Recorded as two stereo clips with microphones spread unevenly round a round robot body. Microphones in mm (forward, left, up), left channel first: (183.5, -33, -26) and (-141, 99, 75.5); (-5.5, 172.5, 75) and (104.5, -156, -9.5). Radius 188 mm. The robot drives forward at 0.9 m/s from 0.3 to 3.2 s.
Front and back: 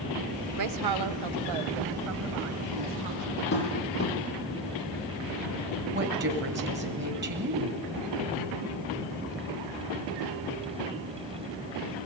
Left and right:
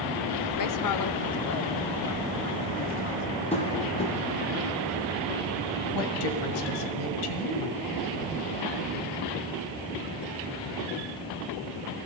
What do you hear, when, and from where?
0.6 s a woman speaking: 125° left, 1.0 m; by 3.4 s 170° left, 3 m
3.5 s tapping: 35° left, 6 m
5.9 s a woman speaking: 90° left, 3 m